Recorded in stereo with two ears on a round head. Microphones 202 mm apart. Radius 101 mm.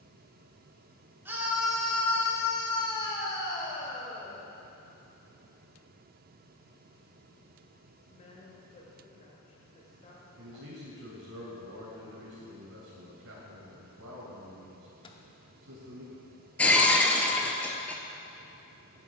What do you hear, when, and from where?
1.2 s a scream: 10° right (ahead or behind), 1.2 m; by 4.4 s 25° left (ahead or behind), 3 m
8.1 s a woman speaking: 35° left (ahead or behind), 1.7 m
10.4 s a man speaking: 65° right (ahead or behind), 3.5 m
15.0 s a microwave: 20° left (ahead or behind), 0.7 m
16.6 s breaking glass: 5° left (ahead or behind), 0.8 m